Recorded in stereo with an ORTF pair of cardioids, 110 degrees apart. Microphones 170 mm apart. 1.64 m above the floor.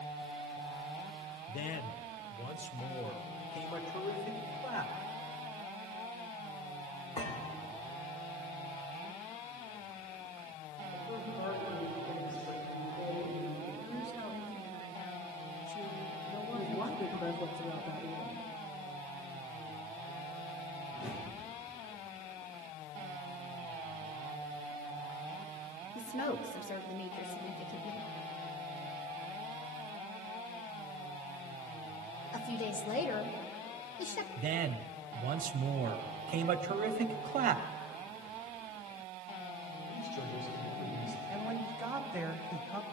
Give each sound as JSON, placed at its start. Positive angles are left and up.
{"t": 1.5, "sound": "a man speaking", "azimuth_deg": 55, "distance_m": 0.6}
{"t": 7.2, "sound": "a thud", "azimuth_deg": 45, "distance_m": 3.5}
{"t": 10.9, "sound": "a woman speaking", "azimuth_deg": 55, "distance_m": 5.5}
{"t": 13.7, "sound": "a woman speaking", "azimuth_deg": 40, "distance_m": 3.0}
{"t": 16.5, "sound": "a woman speaking", "azimuth_deg": 25, "distance_m": 1.5}
{"t": 20.9, "sound": "a whoosh", "azimuth_deg": 65, "distance_m": 1.9}
{"t": 25.9, "sound": "a woman speaking", "azimuth_deg": 50, "distance_m": 1.3}
{"t": 32.3, "sound": "a woman speaking", "azimuth_deg": 55, "distance_m": 1.0}
{"t": 34.4, "sound": "a man speaking", "azimuth_deg": -55, "distance_m": 0.9}
{"t": 39.8, "sound": "a man speaking", "azimuth_deg": 70, "distance_m": 6.5}
{"t": 41.3, "sound": "a woman speaking", "azimuth_deg": -15, "distance_m": 1.2}